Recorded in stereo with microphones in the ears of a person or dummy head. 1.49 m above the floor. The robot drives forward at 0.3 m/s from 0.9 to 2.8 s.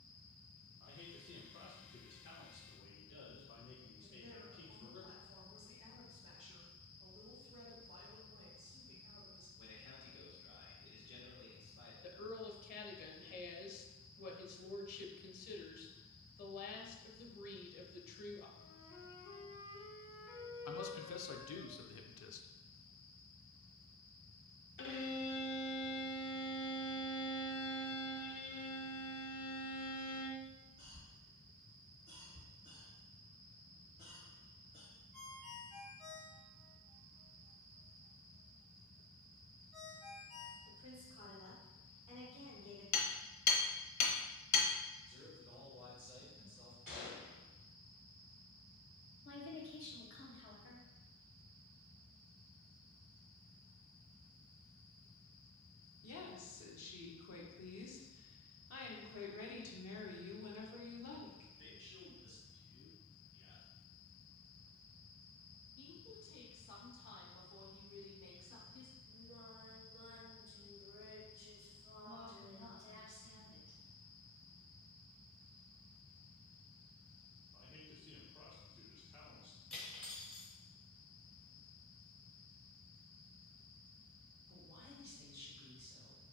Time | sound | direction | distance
0.8 | a man speaking | 85° left | 0.9 m
4.0 | a woman speaking | 35° right (ahead or behind) | 1.5 m
9.6 | a man speaking | 75° left (ahead or behind) | 1.1 m
12.0 | a woman speaking | 50° left (ahead or behind) | 0.7 m
18.6 | a flute | 50° left (ahead or behind) | 1.0 m
20.6 | a man speaking | 80° left | 0.5 m
24.8 | a violin | 55° left (ahead or behind) | 0.5 m
30.8 | a cough | 45° left (ahead or behind) | 1.5 m
35.1 | a ringtone | centre (ahead or behind) | 1.1 m
40.6 | a woman speaking | 30° right (ahead or behind) | 1.7 m
42.9 | hammering | 45° left (ahead or behind) | 0.9 m
45.1 | a man speaking | 5° right (ahead or behind) | 1.8 m
46.9 | a gunshot | 5° left (ahead or behind) | 1.9 m
49.2 | a woman speaking | 55° left (ahead or behind) | 1.0 m
56.0 | a woman speaking | 80° left | 0.9 m
61.6 | a man speaking | 60° left (ahead or behind) | 2.0 m
65.8 | a woman speaking | 70° left (ahead or behind) | 1.1 m
69.1 | singing | 10° right (ahead or behind) | 1.0 m
72.0 | a woman speaking | 40° right (ahead or behind) | 1.4 m
77.5 | a man speaking | 5° left (ahead or behind) | 0.9 m
79.7 | cutlery clinking | 5° left (ahead or behind) | 0.6 m
84.5 | a man speaking | 25° right (ahead or behind) | 1.8 m